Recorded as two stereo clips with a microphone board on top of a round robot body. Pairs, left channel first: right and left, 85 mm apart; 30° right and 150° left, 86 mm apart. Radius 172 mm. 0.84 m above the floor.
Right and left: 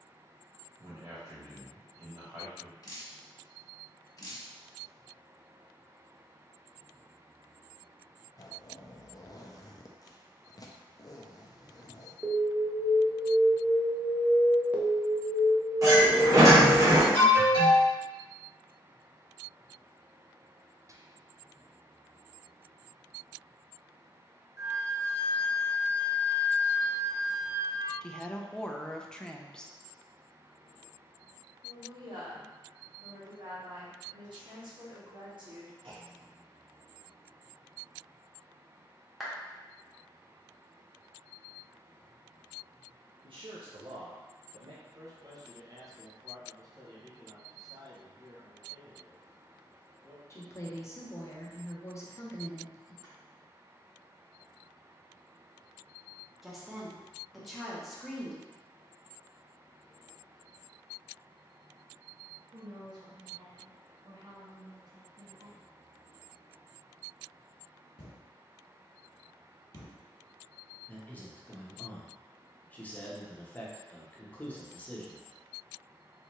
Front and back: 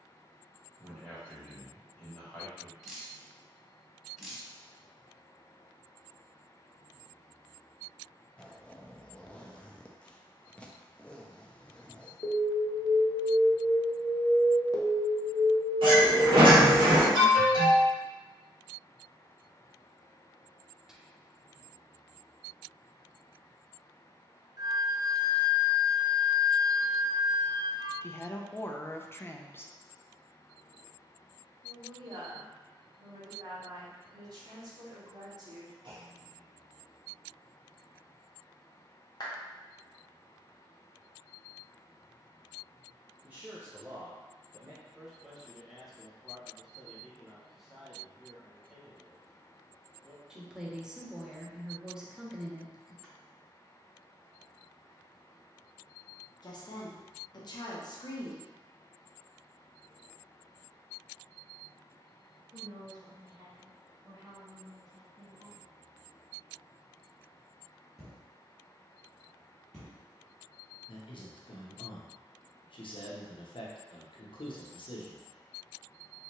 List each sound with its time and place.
0.8 s a man speaking: 45° left, 1.5 m
2.8 s dripping: 125° right, 1.3 m
8.4 s a zipper: 105° right, 0.7 m
12.2 s an alarm: 15° left, 0.8 m
15.8 s a sliding door: 140° left, 1.2 m
17.1 s an alarm: 115° left, 2.0 m
20.9 s whispering: 70° left, 0.7 m
24.6 s a flute: 130° left, 0.8 m
28.0 s a woman speaking: 20° right, 0.6 m
31.6 s a woman speaking: 110° left, 1.9 m
35.8 s a clunk: 115° left, 1.1 m
39.2 s a clap: straight ahead, 1.2 m
43.2 s a man speaking: 80° left, 0.8 m
44.8 s a man speaking: 65° left, 1.3 m
50.3 s a woman speaking: 130° right, 1.1 m
53.0 s chopping: 65° left, 1.7 m
56.4 s a woman speaking: straight ahead, 0.9 m
62.5 s a woman speaking: 110° left, 1.7 m
68.0 s a thud: 125° right, 0.6 m
70.9 s a man speaking: 15° right, 0.9 m